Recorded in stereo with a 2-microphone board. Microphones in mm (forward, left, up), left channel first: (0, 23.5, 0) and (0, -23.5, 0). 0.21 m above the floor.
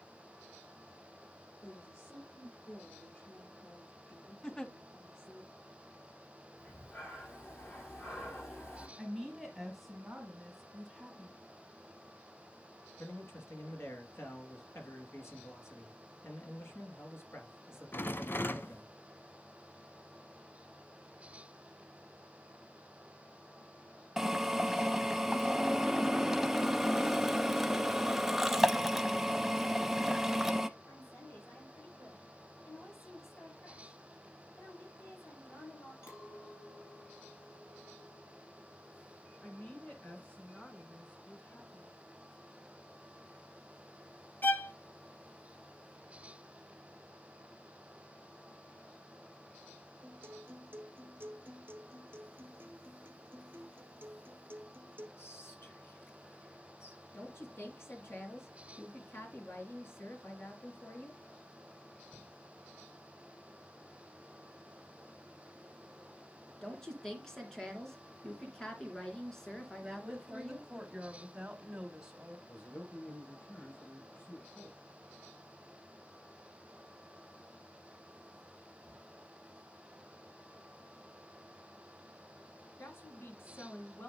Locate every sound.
1.6 s a woman speaking: 50° left (ahead or behind), 4 m
4.4 s a giggle: 15° left (ahead or behind), 0.7 m
6.6 s breathing: 60° left (ahead or behind), 6.5 m
9.0 s a woman speaking: centre (ahead or behind), 3.5 m
13.0 s a man speaking: 70° left (ahead or behind), 3 m
17.9 s a rattle: 50° left (ahead or behind), 0.8 m
24.2 s a drill: 10° right (ahead or behind), 0.6 m
30.9 s a woman speaking: 60° left (ahead or behind), 6 m
36.0 s a clink: 70° left (ahead or behind), 4.5 m
39.4 s a woman speaking: 25° left (ahead or behind), 1.9 m
44.4 s a violin: 40° left (ahead or behind), 0.9 m
50.0 s a guitar: 50° right (ahead or behind), 1.7 m
55.2 s whispering: 55° left (ahead or behind), 3.5 m
57.1 s a woman speaking: 60° left (ahead or behind), 3 m
62.1 s a cupboard door: 20° left (ahead or behind), 3 m
66.6 s a woman speaking: 10° left (ahead or behind), 2.5 m
69.8 s a woman speaking: 15° right (ahead or behind), 1.4 m
72.5 s a man speaking: 40° left (ahead or behind), 5 m
78.9 s a cupboard door: 65° left (ahead or behind), 3 m
82.8 s a woman speaking: 55° left (ahead or behind), 2.5 m